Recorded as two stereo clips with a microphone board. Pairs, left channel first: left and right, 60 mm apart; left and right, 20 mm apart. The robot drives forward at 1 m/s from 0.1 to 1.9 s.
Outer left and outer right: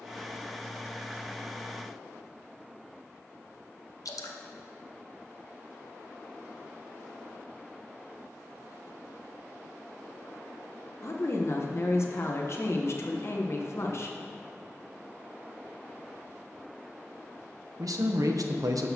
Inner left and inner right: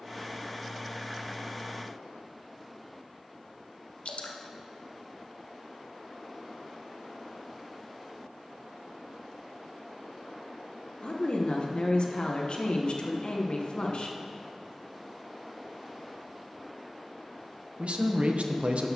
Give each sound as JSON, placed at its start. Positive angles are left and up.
{"t": 4.0, "sound": "dripping", "side_deg": 75, "distance_m": 0.6}
{"t": 11.0, "sound": "a woman speaking", "side_deg": 50, "distance_m": 1.0}
{"t": 17.8, "sound": "a man speaking", "side_deg": -75, "distance_m": 0.7}